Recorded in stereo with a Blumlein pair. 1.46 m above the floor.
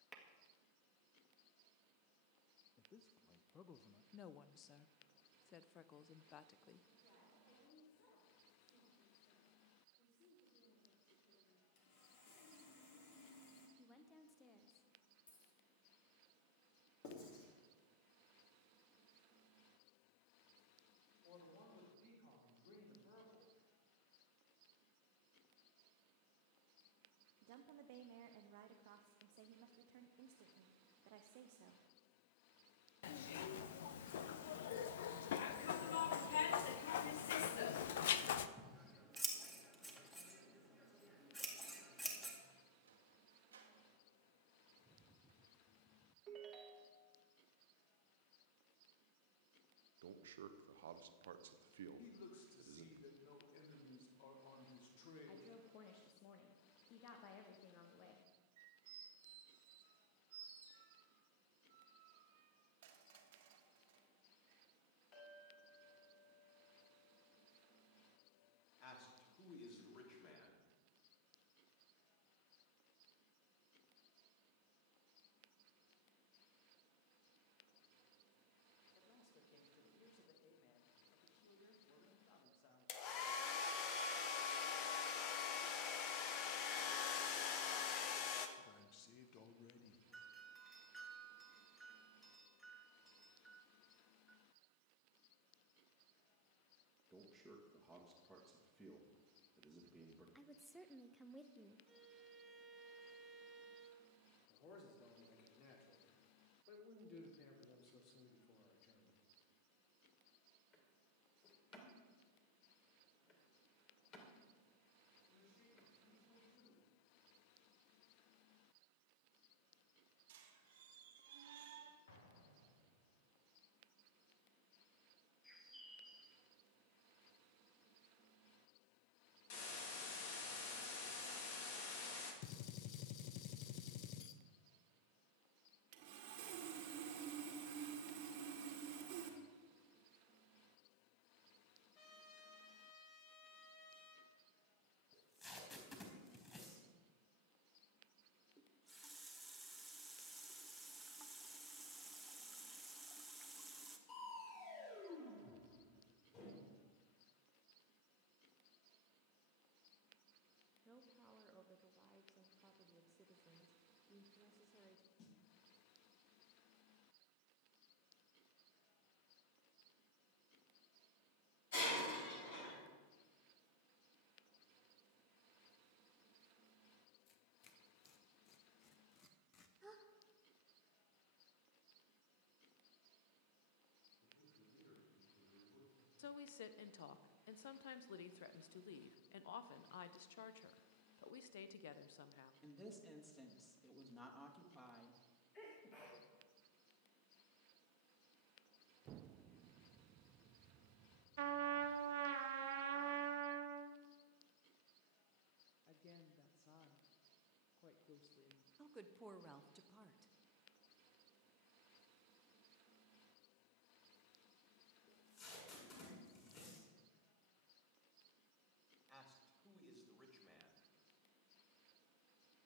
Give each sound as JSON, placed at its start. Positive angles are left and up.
{"t": 0.1, "sound": "tapping", "azimuth_deg": -5, "distance_m": 1.8}
{"t": 2.8, "sound": "a man speaking", "azimuth_deg": 25, "distance_m": 0.6}
{"t": 4.1, "sound": "a woman speaking", "azimuth_deg": 30, "distance_m": 0.6}
{"t": 7.0, "sound": "a woman speaking", "azimuth_deg": 45, "distance_m": 4.0}
{"t": 11.8, "sound": "sawing", "azimuth_deg": 50, "distance_m": 2.5}
{"t": 13.8, "sound": "a woman speaking", "azimuth_deg": 20, "distance_m": 1.4}
{"t": 15.3, "sound": "a dropped coin", "azimuth_deg": 65, "distance_m": 4.5}
{"t": 17.0, "sound": "writing", "azimuth_deg": 50, "distance_m": 4.0}
{"t": 21.2, "sound": "a man speaking", "azimuth_deg": 60, "distance_m": 5.0}
{"t": 27.4, "sound": "a woman speaking", "azimuth_deg": -50, "distance_m": 0.8}
{"t": 33.0, "sound": "a zipper", "azimuth_deg": 60, "distance_m": 0.6}
{"t": 38.6, "sound": "scissors", "azimuth_deg": 5, "distance_m": 2.0}
{"t": 42.8, "sound": "a sliding door", "azimuth_deg": -70, "distance_m": 1.5}
{"t": 44.8, "sound": "a rattle", "azimuth_deg": -10, "distance_m": 0.8}
{"t": 46.3, "sound": "a ringtone", "azimuth_deg": -25, "distance_m": 1.4}
{"t": 50.0, "sound": "a man speaking", "azimuth_deg": -60, "distance_m": 0.9}
{"t": 52.0, "sound": "a man speaking", "azimuth_deg": 55, "distance_m": 1.9}
{"t": 55.3, "sound": "a woman speaking", "azimuth_deg": 45, "distance_m": 1.4}
{"t": 58.6, "sound": "a squeak", "azimuth_deg": -55, "distance_m": 1.6}
{"t": 65.1, "sound": "a clink", "azimuth_deg": 40, "distance_m": 5.0}
{"t": 68.8, "sound": "a man speaking", "azimuth_deg": 45, "distance_m": 3.0}
{"t": 79.0, "sound": "a man speaking", "azimuth_deg": 45, "distance_m": 2.0}
{"t": 82.9, "sound": "a hair dryer", "azimuth_deg": 40, "distance_m": 1.1}
{"t": 88.6, "sound": "a man speaking", "azimuth_deg": 40, "distance_m": 1.4}
{"t": 90.1, "sound": "a doorbell", "azimuth_deg": -5, "distance_m": 2.0}
{"t": 97.1, "sound": "a man speaking", "azimuth_deg": 0, "distance_m": 1.8}
{"t": 100.3, "sound": "a woman speaking", "azimuth_deg": 0, "distance_m": 0.8}
{"t": 101.9, "sound": "a violin", "azimuth_deg": -15, "distance_m": 1.3}
{"t": 104.5, "sound": "a man speaking", "azimuth_deg": 40, "distance_m": 3.0}
{"t": 110.7, "sound": "a drawer", "azimuth_deg": 25, "distance_m": 3.0}
{"t": 115.3, "sound": "a man speaking", "azimuth_deg": 40, "distance_m": 6.0}
{"t": 120.3, "sound": "a squeak", "azimuth_deg": -55, "distance_m": 1.6}
{"t": 122.1, "sound": "an explosion", "azimuth_deg": 65, "distance_m": 1.8}
{"t": 125.4, "sound": "a bird", "azimuth_deg": 0, "distance_m": 1.3}
{"t": 129.5, "sound": "a hiss", "azimuth_deg": 50, "distance_m": 2.0}
{"t": 132.4, "sound": "a gunshot", "azimuth_deg": 45, "distance_m": 0.6}
{"t": 135.9, "sound": "sawing", "azimuth_deg": -50, "distance_m": 1.7}
{"t": 141.9, "sound": "a trumpet", "azimuth_deg": 40, "distance_m": 6.0}
{"t": 145.1, "sound": "tape being pulled", "azimuth_deg": 10, "distance_m": 4.0}
{"t": 148.6, "sound": "a running tap", "azimuth_deg": -5, "distance_m": 1.2}
{"t": 154.1, "sound": "crushing", "azimuth_deg": 30, "distance_m": 6.0}
{"t": 160.8, "sound": "a woman speaking", "azimuth_deg": -15, "distance_m": 1.0}
{"t": 165.2, "sound": "a snare drum", "azimuth_deg": 30, "distance_m": 1.3}
{"t": 171.7, "sound": "breaking glass", "azimuth_deg": 60, "distance_m": 6.5}
{"t": 177.3, "sound": "tearing paper", "azimuth_deg": 30, "distance_m": 1.2}
{"t": 179.8, "sound": "a gasp", "azimuth_deg": -5, "distance_m": 2.5}
{"t": 184.2, "sound": "a man speaking", "azimuth_deg": 70, "distance_m": 4.5}
{"t": 186.2, "sound": "a woman speaking", "azimuth_deg": 60, "distance_m": 0.7}
{"t": 192.6, "sound": "a woman speaking", "azimuth_deg": 5, "distance_m": 2.0}
{"t": 195.5, "sound": "a sneeze", "azimuth_deg": 25, "distance_m": 3.0}
{"t": 199.1, "sound": "an explosion", "azimuth_deg": -35, "distance_m": 0.6}
{"t": 201.4, "sound": "a trumpet", "azimuth_deg": -55, "distance_m": 0.9}
{"t": 205.9, "sound": "a woman speaking", "azimuth_deg": 40, "distance_m": 0.9}
{"t": 208.8, "sound": "a woman speaking", "azimuth_deg": -10, "distance_m": 1.0}
{"t": 215.1, "sound": "tape being pulled", "azimuth_deg": 35, "distance_m": 7.0}
{"t": 219.1, "sound": "a man speaking", "azimuth_deg": 5, "distance_m": 3.0}